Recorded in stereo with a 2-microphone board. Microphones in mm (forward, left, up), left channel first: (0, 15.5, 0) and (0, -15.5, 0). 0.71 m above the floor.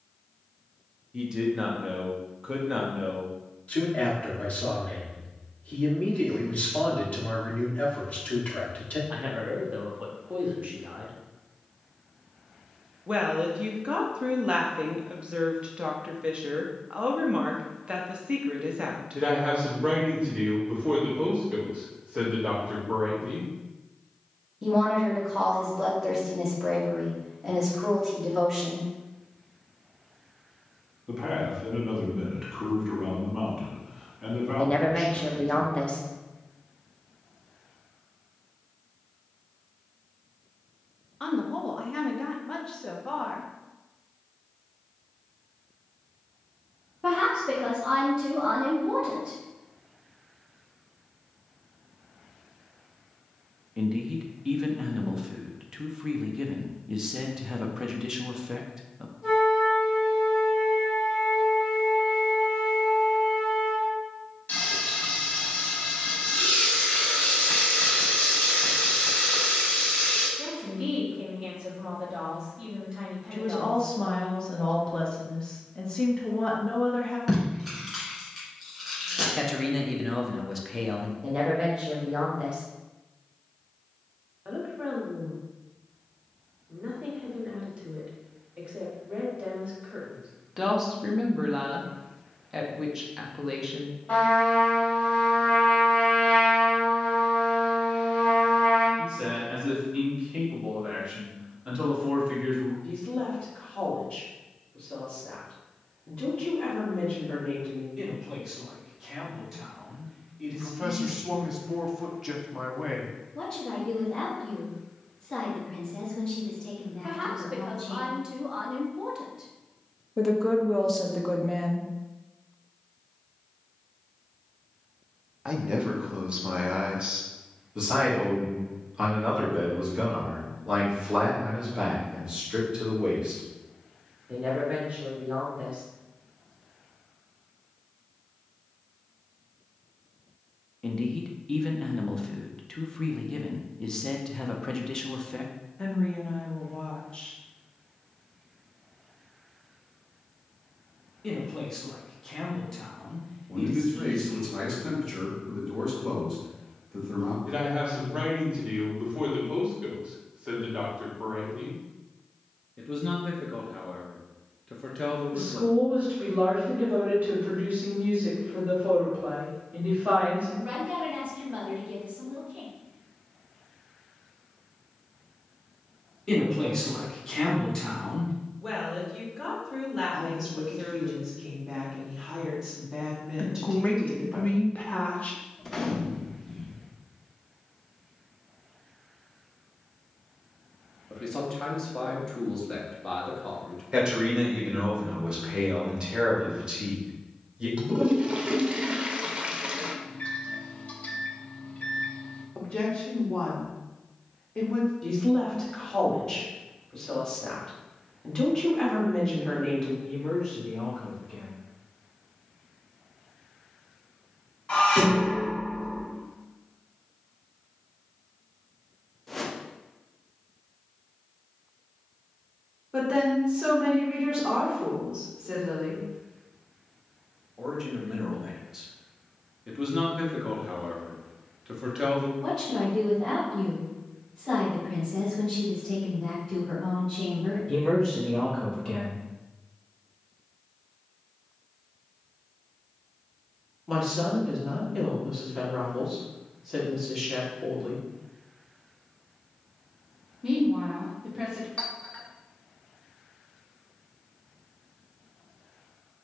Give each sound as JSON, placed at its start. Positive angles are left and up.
{"t": 1.1, "sound": "a man speaking", "side_deg": -20, "distance_m": 0.8}
{"t": 3.7, "sound": "a man speaking", "side_deg": 55, "distance_m": 1.3}
{"t": 9.1, "sound": "a man speaking", "side_deg": -50, "distance_m": 0.7}
{"t": 13.1, "sound": "a woman speaking", "side_deg": -35, "distance_m": 0.6}
{"t": 19.1, "sound": "a man speaking", "side_deg": -35, "distance_m": 1.4}
{"t": 24.6, "sound": "a woman speaking", "side_deg": -10, "distance_m": 1.7}
{"t": 31.1, "sound": "a man speaking", "side_deg": -10, "distance_m": 1.4}
{"t": 34.6, "sound": "a woman speaking", "side_deg": 40, "distance_m": 0.7}
{"t": 41.2, "sound": "a woman speaking", "side_deg": 25, "distance_m": 0.6}
{"t": 47.0, "sound": "a woman speaking", "side_deg": -25, "distance_m": 0.9}
{"t": 53.8, "sound": "a man speaking", "side_deg": -20, "distance_m": 0.5}
{"t": 59.2, "sound": "a flute", "side_deg": -20, "distance_m": 1.6}
{"t": 64.5, "sound": "frying", "side_deg": 80, "distance_m": 1.3}
{"t": 70.4, "sound": "a woman speaking", "side_deg": -30, "distance_m": 1.1}
{"t": 73.3, "sound": "a woman speaking", "side_deg": 30, "distance_m": 0.7}
{"t": 77.3, "sound": "tape being pulled", "side_deg": 0, "distance_m": 1.9}
{"t": 79.3, "sound": "a man speaking", "side_deg": -5, "distance_m": 0.5}
{"t": 81.2, "sound": "a woman speaking", "side_deg": -30, "distance_m": 1.2}
{"t": 84.5, "sound": "a woman speaking", "side_deg": -40, "distance_m": 1.1}
{"t": 90.6, "sound": "a woman speaking", "side_deg": -10, "distance_m": 0.7}
{"t": 94.1, "sound": "a trumpet", "side_deg": 60, "distance_m": 1.8}
{"t": 99.0, "sound": "a man speaking", "side_deg": -35, "distance_m": 1.3}
{"t": 102.8, "sound": "a woman speaking", "side_deg": 30, "distance_m": 1.7}
{"t": 108.0, "sound": "a man speaking", "side_deg": -5, "distance_m": 2.0}
{"t": 110.5, "sound": "a man speaking", "side_deg": -10, "distance_m": 0.9}
{"t": 113.3, "sound": "a woman speaking", "side_deg": 30, "distance_m": 1.3}
{"t": 117.0, "sound": "a woman speaking", "side_deg": -20, "distance_m": 0.8}
{"t": 120.2, "sound": "a woman speaking", "side_deg": 5, "distance_m": 0.6}
{"t": 125.5, "sound": "a man speaking", "side_deg": -35, "distance_m": 0.7}
{"t": 127.8, "sound": "a man speaking", "side_deg": -30, "distance_m": 1.4}
{"t": 134.3, "sound": "a woman speaking", "side_deg": -40, "distance_m": 0.9}
{"t": 140.8, "sound": "a man speaking", "side_deg": 25, "distance_m": 0.5}
{"t": 145.8, "sound": "a woman speaking", "side_deg": 40, "distance_m": 0.9}
{"t": 151.2, "sound": "a man speaking", "side_deg": 20, "distance_m": 0.8}
{"t": 153.5, "sound": "a man speaking", "side_deg": 0, "distance_m": 1.1}
{"t": 157.4, "sound": "a man speaking", "side_deg": -35, "distance_m": 1.5}
{"t": 162.8, "sound": "a man speaking", "side_deg": 15, "distance_m": 0.6}
{"t": 165.3, "sound": "a woman speaking", "side_deg": -70, "distance_m": 1.5}
{"t": 170.6, "sound": "a woman speaking", "side_deg": -55, "distance_m": 1.4}
{"t": 176.3, "sound": "a man speaking", "side_deg": 25, "distance_m": 1.6}
{"t": 178.6, "sound": "a woman speaking", "side_deg": 0, "distance_m": 1.8}
{"t": 180.1, "sound": "a woman speaking", "side_deg": -15, "distance_m": 1.3}
{"t": 183.4, "sound": "a woman speaking", "side_deg": 60, "distance_m": 0.9}
{"t": 185.6, "sound": "a gunshot", "side_deg": 15, "distance_m": 0.6}
{"t": 191.1, "sound": "a man speaking", "side_deg": 25, "distance_m": 1.0}
{"t": 193.9, "sound": "a man speaking", "side_deg": -30, "distance_m": 1.7}
{"t": 197.8, "sound": "a toilet flushing", "side_deg": -40, "distance_m": 0.5}
{"t": 200.0, "sound": "a microwave", "side_deg": 55, "distance_m": 0.7}
{"t": 202.6, "sound": "a woman speaking", "side_deg": 45, "distance_m": 1.3}
{"t": 205.0, "sound": "a woman speaking", "side_deg": 25, "distance_m": 1.4}
{"t": 210.1, "sound": "a man speaking", "side_deg": 20, "distance_m": 2.0}
{"t": 214.7, "sound": "dishes clattering", "side_deg": 40, "distance_m": 2.0}
{"t": 219.3, "sound": "a whoosh", "side_deg": 5, "distance_m": 0.5}
{"t": 222.9, "sound": "a woman speaking", "side_deg": -30, "distance_m": 1.7}
{"t": 227.6, "sound": "a man speaking", "side_deg": -15, "distance_m": 1.1}
{"t": 229.7, "sound": "a man speaking", "side_deg": -20, "distance_m": 0.9}
{"t": 232.4, "sound": "a woman speaking", "side_deg": 10, "distance_m": 1.9}
{"t": 237.7, "sound": "a man speaking", "side_deg": 15, "distance_m": 2.0}
{"t": 243.9, "sound": "a woman speaking", "side_deg": -10, "distance_m": 1.8}
{"t": 250.4, "sound": "a woman speaking", "side_deg": -10, "distance_m": 1.0}
{"t": 251.8, "sound": "a clink", "side_deg": 40, "distance_m": 1.0}